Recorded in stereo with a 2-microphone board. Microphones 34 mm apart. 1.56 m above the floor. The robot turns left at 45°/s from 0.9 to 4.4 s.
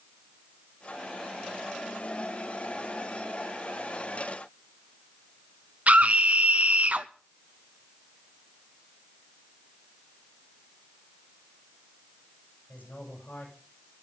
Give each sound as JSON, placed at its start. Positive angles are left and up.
{"t": 5.9, "sound": "a scream", "side_deg": -50, "distance_m": 0.6}
{"t": 12.7, "sound": "a man speaking", "side_deg": 55, "distance_m": 10.0}